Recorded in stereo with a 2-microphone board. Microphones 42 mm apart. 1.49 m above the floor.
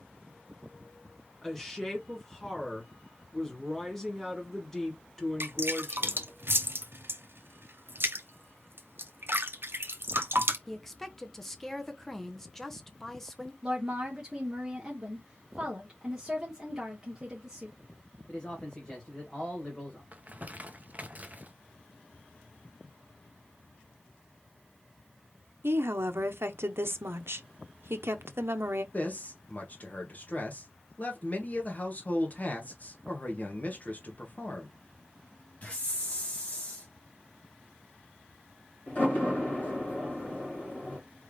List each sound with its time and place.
1.4 s a woman speaking: 10° left (ahead or behind), 3 m
5.4 s dripping: 65° right (ahead or behind), 0.9 m
10.7 s a woman speaking: 10° left (ahead or behind), 1.0 m
13.6 s a woman speaking: 15° right (ahead or behind), 1.4 m
18.3 s a man speaking: 25° left (ahead or behind), 2.0 m
20.1 s crumpling: 40° right (ahead or behind), 0.8 m
25.6 s a woman speaking: 80° right, 0.9 m
28.9 s a man speaking: 40° left (ahead or behind), 1.4 m
35.6 s a hiss: 35° left (ahead or behind), 2.5 m
38.9 s a door slam: 45° left (ahead or behind), 3 m